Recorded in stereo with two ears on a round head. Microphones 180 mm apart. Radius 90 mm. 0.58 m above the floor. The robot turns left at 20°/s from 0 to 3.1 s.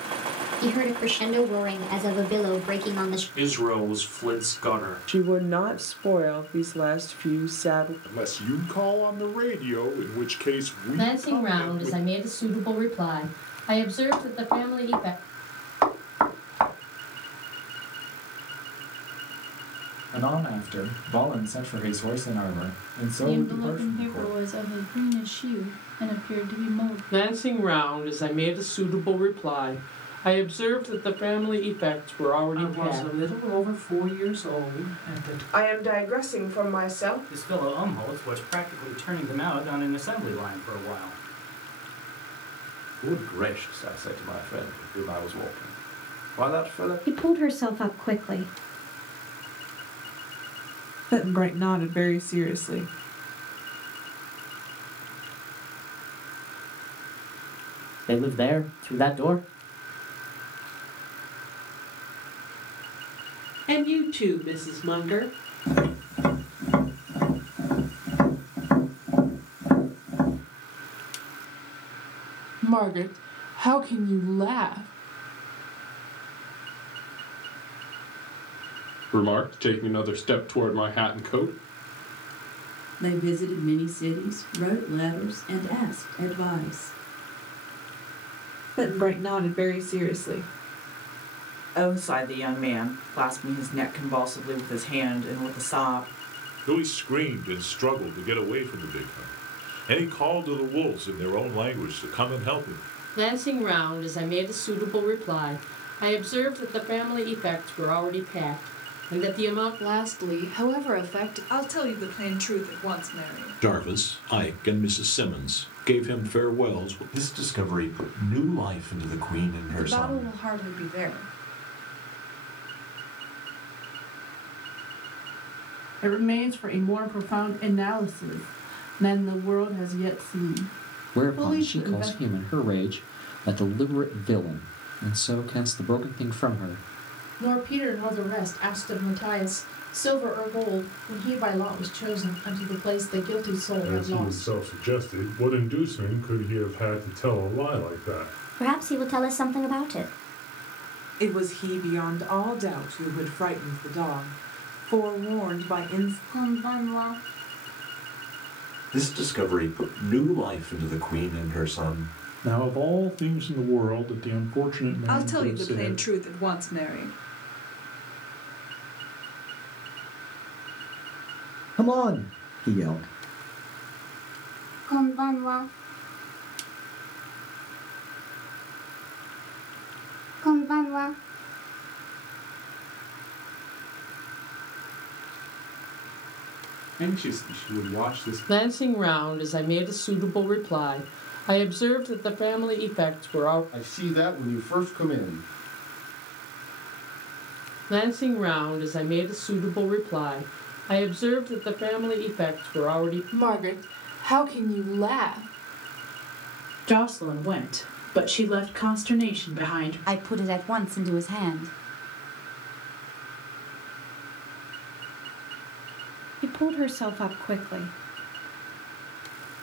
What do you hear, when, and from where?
0.6 s a woman speaking: 130° right, 1.6 m; by 3.2 s straight behind, 1.6 m
3.4 s a man speaking: 15° right (ahead or behind), 2.5 m
5.1 s a woman speaking: 30° right (ahead or behind), 0.6 m
8.1 s a man speaking: 35° left (ahead or behind), 0.8 m
11.0 s a woman speaking: 5° left (ahead or behind), 3 m
14.1 s knocking: 10° right (ahead or behind), 2.5 m
20.1 s a man speaking: 35° left (ahead or behind), 1.6 m
23.2 s a woman speaking: 10° right (ahead or behind), 1.0 m
27.1 s a woman speaking: 5° left (ahead or behind), 1.3 m
32.5 s a woman speaking: 10° right (ahead or behind), 3 m
35.5 s a woman speaking: 15° left (ahead or behind), 2.0 m
37.3 s a man speaking: 15° right (ahead or behind), 2.5 m
43.0 s a man speaking: 10° right (ahead or behind), 1.2 m
47.1 s a woman speaking: centre (ahead or behind), 0.8 m
51.1 s a woman speaking: 10° left (ahead or behind), 0.7 m
58.1 s a man speaking: 10° left (ahead or behind), 0.8 m
63.7 s a woman speaking: 35° left (ahead or behind), 1.0 m
65.7 s tapping: 15° left (ahead or behind), 1.2 m
72.6 s a woman speaking: 20° right (ahead or behind), 0.7 m
79.1 s a man speaking: 25° left (ahead or behind), 1.0 m
83.0 s a woman speaking: 30° left (ahead or behind), 1.8 m
88.8 s a woman speaking: 5° left (ahead or behind), 1.7 m
91.8 s a woman speaking: centre (ahead or behind), 2 m
96.7 s a man speaking: 40° right (ahead or behind), 0.9 m
103.2 s a woman speaking: 35° right (ahead or behind), 1.4 m
109.8 s a woman speaking: 35° right (ahead or behind), 0.9 m
111.5 s a woman speaking: 45° left (ahead or behind), 1.1 m
113.6 s a man speaking: 40° left (ahead or behind), 1.0 m
117.1 s a man speaking: 20° right (ahead or behind), 1.8 m
119.7 s a woman speaking: 40° right (ahead or behind), 1.2 m
126.0 s a woman speaking: 10° left (ahead or behind), 1.8 m
131.2 s a man speaking: 20° left (ahead or behind), 0.7 m
137.4 s a woman speaking: 20° left (ahead or behind), 3 m
143.8 s a man speaking: 15° left (ahead or behind), 1.8 m
148.6 s a woman speaking: 5° left (ahead or behind), 1.0 m
151.2 s a woman speaking: 15° right (ahead or behind), 1.2 m
156.3 s a woman speaking: 25° left (ahead or behind), 1.3 m
158.9 s a man speaking: 5° left (ahead or behind), 2.5 m
162.4 s a man speaking: 20° right (ahead or behind), 0.9 m
165.1 s a woman speaking: 40° left (ahead or behind), 0.9 m
171.8 s a man speaking: 10° left (ahead or behind), 0.6 m
174.9 s a woman speaking: 10° left (ahead or behind), 1.8 m
180.4 s a woman speaking: 5° right (ahead or behind), 0.7 m
187.0 s a man speaking: 40° left (ahead or behind), 1.5 m
188.5 s a woman speaking: 20° left (ahead or behind), 0.6 m
193.7 s a man speaking: 35° left (ahead or behind), 1.4 m
197.9 s a woman speaking: 5° right (ahead or behind), 0.7 m
203.3 s a woman speaking: 20° right (ahead or behind), 1.4 m
206.9 s a woman speaking: 5° right (ahead or behind), 2.5 m
210.1 s a woman speaking: 15° right (ahead or behind), 0.6 m
216.4 s a woman speaking: 30° right (ahead or behind), 0.7 m